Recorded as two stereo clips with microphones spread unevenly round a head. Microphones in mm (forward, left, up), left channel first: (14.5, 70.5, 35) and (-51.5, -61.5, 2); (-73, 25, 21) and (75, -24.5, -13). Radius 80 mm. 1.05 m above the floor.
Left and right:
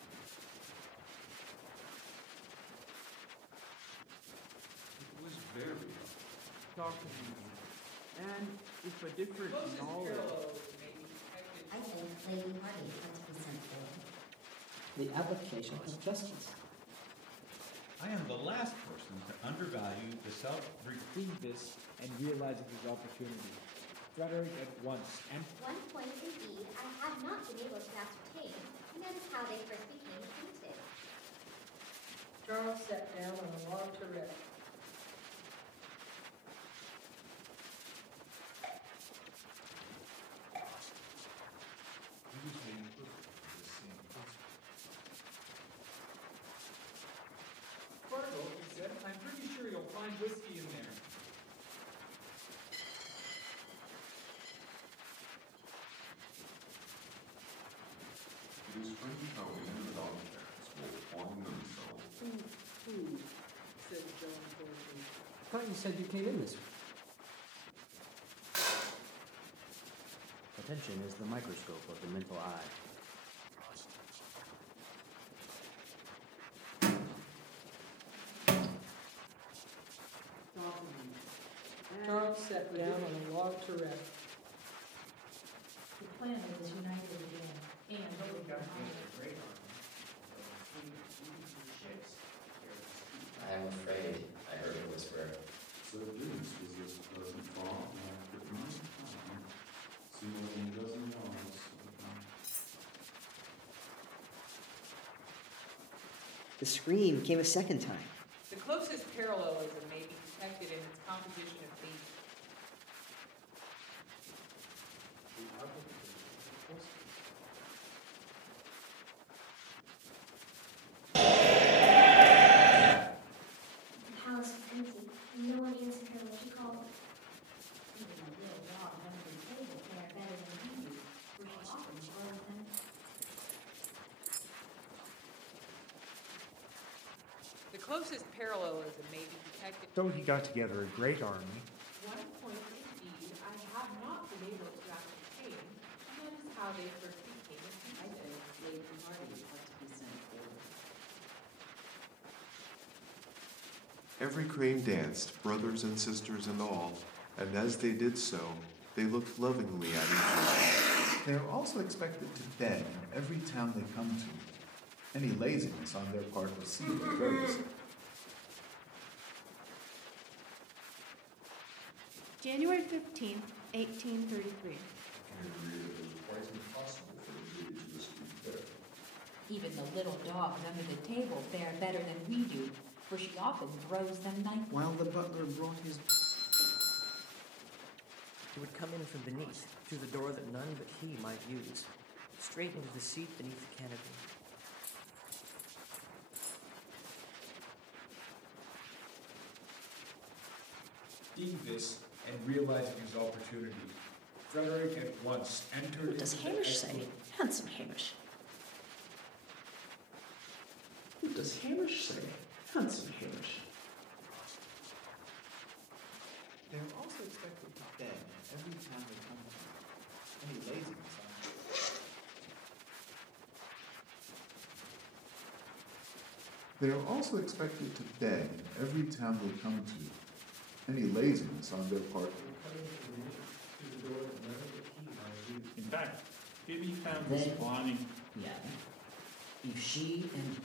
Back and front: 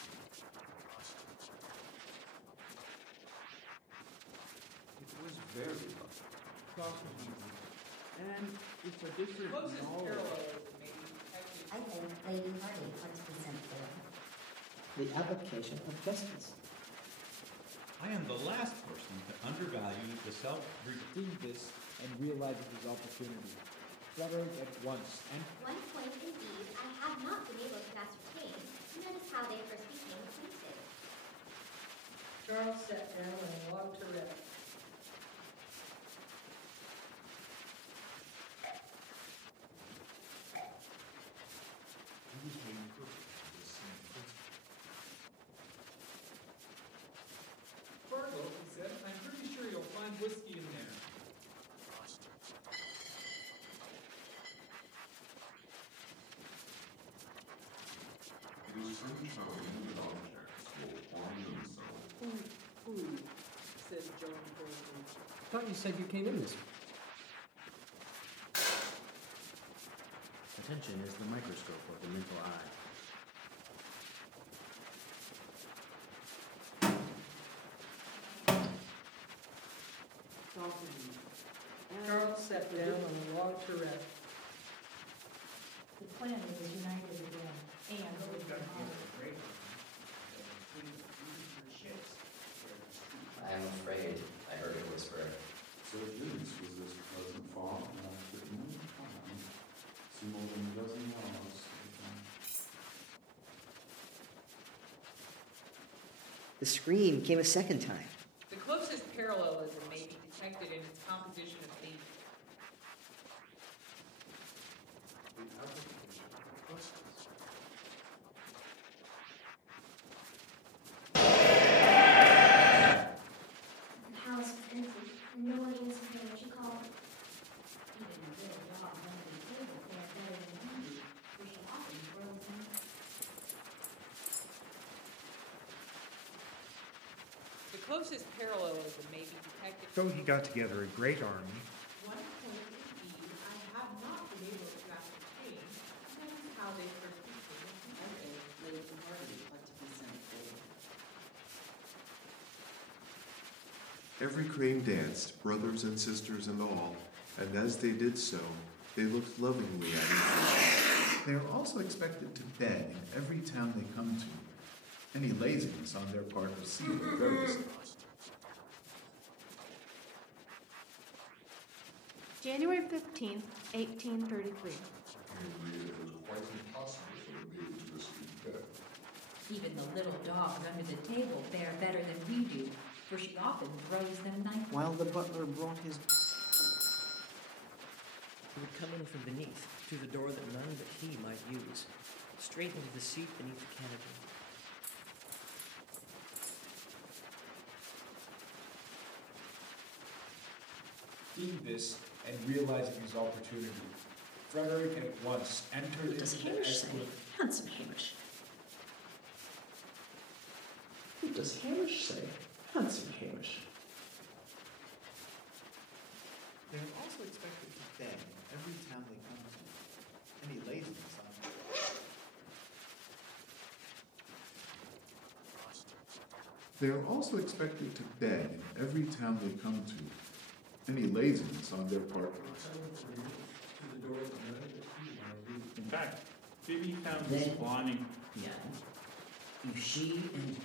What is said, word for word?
It was very rough. Far from easy. And if a different knowledge... I think Lady Hardy had to be sent for. The application of justice. I am the last person to undervalue the self... Read this and realizes his opportunity. Fluttering at once and... One point indeed I have not been able to ascertain, and that is how they first became printed. Charles sat down and longed to rest. He was made perfect for the same principle. Fargo, he said, I'm pretty sure you'll find whiskey in there. It was strange how inanimate objects will form themselves. Who, who, said John Thornton. I thought you said you came in this way. Attention is the microscope of the mental eye. Charles sat down on a log to rest. The planet was united again, and over the I'm afraid I heard it whispering. So this was this pleasant thought after much time. See more than a dozen miles. The scream came a second time. The closest parallelism may be detected in its composition of age. The application of justice. The palace was empty. No one answered her when she called. Even a real dog under the table fared better than Andy, for she often spoiled him. The closest parallelism may be detected. So he got together a great army. One point indeed I have not been able to ascertain, and that is how they first became. I think Lady Hardy ought to be sent for. Every crane danced, brothers and sisters and all, and as they did so, they looked lovingly at each other. They are also expected to beg in every town they come to. Any laziness on their part received a rose. January fifteenth, eighteen thirty-three. Henrietta was quite impossible for the to this bed. Even the little dog under the table fare better than we do, for she often throws them nightly. While the butler brought his... He would come in from beneath, through the door that none but he might use, straight into the seat beneath the canopy. Seeing this and realizing his opportunity, Frederick at once entered. What does Hamish say? Handsome Hamish. What does Hamish say? Handsome Hamish. They are also expected to beg in every town they come to. Any laziness on them. They are also expected to beg in every town they come to. Any laziness on their part. In fact, Phoebe found this spawning. Yeah. If she and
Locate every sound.
5.0 s a man speaking: 60° left, 0.6 m; by 7.6 s 45° left, 2.5 m
6.8 s a man speaking: straight behind, 0.8 m
9.3 s a woman speaking: 95° left, 4.5 m
11.7 s a woman speaking: 60° left, 3 m
15.0 s a man speaking: 145° right, 1.1 m
18.0 s a man speaking: 15° left, 1.1 m
21.1 s a man speaking: 105° left, 0.6 m
25.6 s a woman speaking: 130° left, 3 m
32.4 s a woman speaking: 145° left, 4 m
38.6 s a pop: 150° left, 3.5 m
42.3 s a man speaking: 45° left, 3 m
48.1 s a man speaking: 130° left, 2.5 m
52.7 s a dropped coin: 105° left, 5.5 m
58.7 s a man speaking: 145° left, 5 m
62.2 s a woman speaking: 45° left, 1.1 m
65.5 s a man speaking: 55° right, 0.6 m
68.5 s a gunshot: 155° left, 4 m
70.6 s a man speaking: straight behind, 0.5 m
76.8 s a door slam: 110° right, 0.5 m
80.5 s a man speaking: 50° left, 1.2 m
82.0 s a woman speaking: 170° right, 1.3 m
86.0 s a woman speaking: 55° left, 3 m
88.2 s a man speaking: 130° left, 5.5 m
93.4 s a man speaking: 95° left, 5.5 m
95.8 s a man speaking: 95° left, 3 m
102.4 s cutlery clinking: 65° left, 5.5 m
106.6 s a man speaking: 10° left, 0.5 m
108.5 s a woman speaking: 165° left, 2 m
115.3 s a man speaking: 130° left, 2.5 m
121.2 s a shout: 160° right, 1.4 m
123.9 s a woman speaking: 95° left, 5 m
127.9 s a woman speaking: 130° left, 4 m
132.7 s keys jangling: 150° right, 1.3 m
137.7 s a woman speaking: 35° right, 0.6 m
140.0 s a man speaking: 125° left, 0.5 m
142.0 s a woman speaking: 145° left, 3 m
148.0 s a woman speaking: 100° left, 2.5 m
154.2 s a man speaking: 160° left, 1.1 m
159.8 s tearing paper: 120° left, 5.5 m
161.2 s a man speaking: 135° left, 1.3 m
166.6 s laughter: 145° left, 4.5 m
172.4 s a woman speaking: 95° right, 0.7 m
175.1 s a man speaking: 95° left, 4.5 m
179.5 s a woman speaking: 130° left, 1.8 m
184.7 s a man speaking: 70° left, 0.8 m
186.1 s a doorbell: 145° left, 2.5 m
188.6 s a man speaking: 145° left, 0.7 m
194.8 s keys jangling: 75° left, 2 m
201.4 s a man speaking: 45° left, 1.7 m
206.1 s a woman speaking: 155° left, 1.2 m
211.2 s a woman speaking: 40° left, 0.9 m
216.7 s a man speaking: 150° right, 1.2 m
221.4 s a zipper: 75° left, 0.7 m
226.8 s a man speaking: 175° left, 1.0 m
232.4 s a man speaking: 155° left, 3 m
235.8 s a man speaking: 110° left, 1.8 m
237.1 s a man speaking: 130° left, 1.2 m